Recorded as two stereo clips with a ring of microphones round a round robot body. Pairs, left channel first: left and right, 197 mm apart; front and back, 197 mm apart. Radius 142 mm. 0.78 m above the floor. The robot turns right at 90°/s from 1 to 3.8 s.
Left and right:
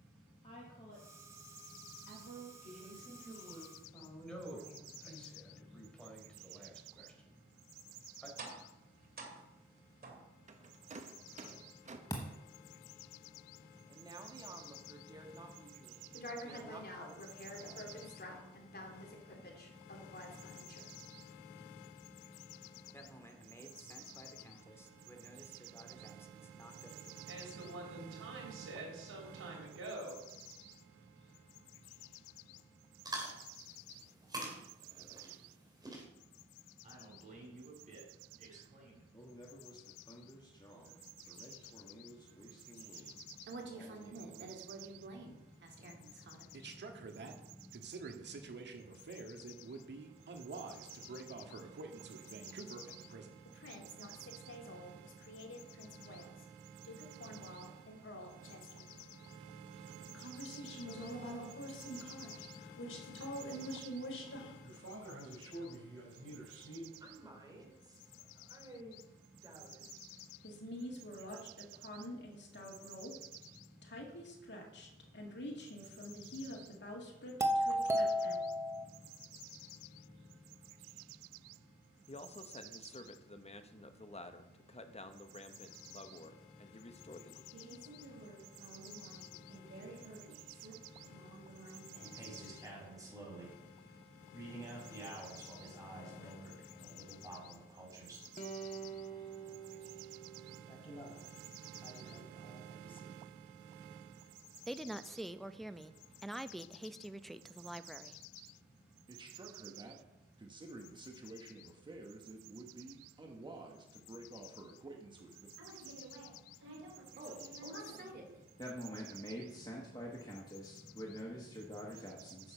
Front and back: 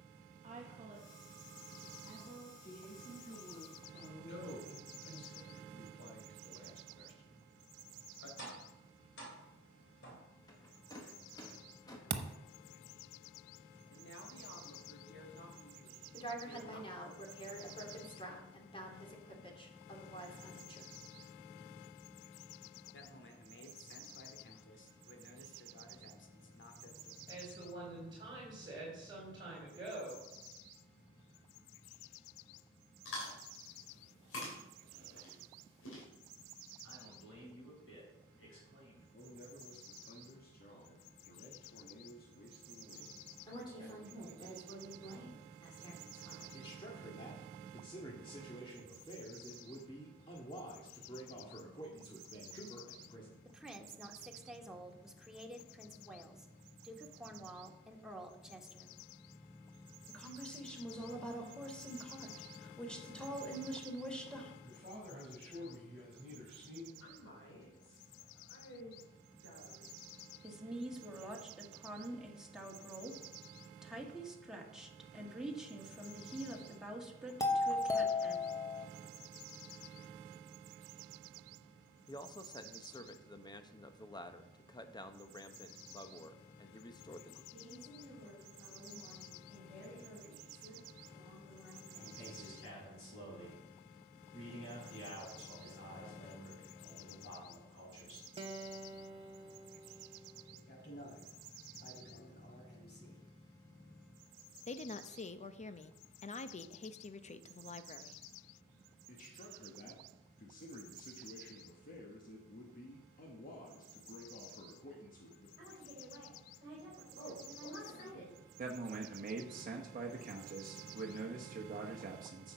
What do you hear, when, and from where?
0.4 s a woman speaking: 140° left, 1.2 m; by 2.5 s 80° right, 1.2 m
2.6 s a woman speaking: 95° right, 4.5 m; by 5.2 s 10° left, 4.5 m
4.2 s a man speaking: 5° left, 4 m
8.4 s tapping: 50° right, 2 m
10.5 s a rattle: 65° right, 1.1 m
12.1 s a thud: 165° left, 0.9 m
13.9 s a woman speaking: 25° right, 1.7 m
16.1 s a woman speaking: 60° left, 3 m
22.9 s a man speaking: 15° left, 2.0 m
27.3 s a woman speaking: 105° right, 3.5 m
33.0 s chewing: 20° right, 3 m
36.8 s a man speaking: 40° right, 6 m
39.1 s a man speaking: 25° left, 2.0 m
43.5 s a woman speaking: 70° right, 2.5 m
46.5 s a man speaking: 70° right, 1.6 m
53.5 s a woman speaking: 95° left, 1.9 m
60.1 s a woman speaking: 85° left, 3 m
64.6 s a man speaking: 110° right, 4 m
67.0 s a woman speaking: 20° right, 3.5 m
70.4 s a woman speaking: 95° left, 1.9 m
77.4 s a doorbell: 40° right, 1.1 m
82.1 s a man speaking: 55° left, 0.9 m
87.5 s a woman speaking: 90° right, 5 m
92.0 s a man speaking: 20° right, 5.5 m
98.4 s a guitar: 135° left, 0.7 m
100.7 s a man speaking: 30° left, 4.5 m
104.7 s a woman speaking: straight ahead, 0.6 m
109.1 s a man speaking: 30° right, 1.3 m
115.6 s a woman speaking: 105° right, 4 m
117.2 s a woman speaking: 55° right, 2 m
118.6 s a man speaking: 155° left, 0.9 m